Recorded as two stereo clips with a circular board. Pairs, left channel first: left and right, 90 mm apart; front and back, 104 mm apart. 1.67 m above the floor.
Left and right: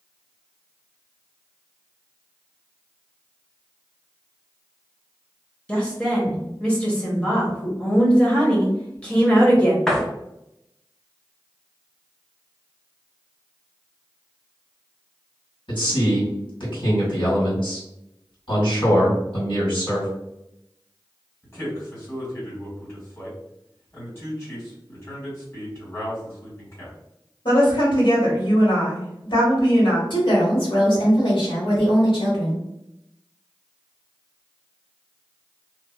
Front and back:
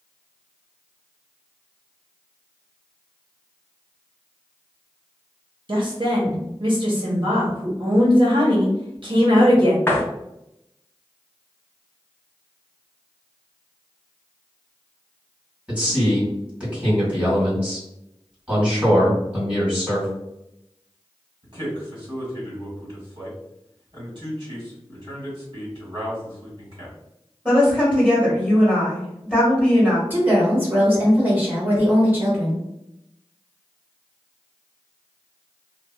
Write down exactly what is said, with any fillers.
Just then, Mister Simba, who owned the honey, came out again. At sea, the king of the elements. On shore, a mere serf. The kick facilitated Waputa's flight, and the two chiefs returned at speed to rouse the sleeping camp. Let us come together, you and I. That will be enough. Two girls, Rose and Felicia, were the only children.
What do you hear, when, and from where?
5.7 s a woman speaking: 165° left, 0.9 m
9.9 s a door slam: 20° left, 0.5 m
15.7 s a man speaking: 100° left, 1.8 m
21.4 s a man speaking: 145° left, 1.7 m
27.4 s a woman speaking: 95° left, 1.4 m
30.1 s a woman speaking: 110° left, 1.4 m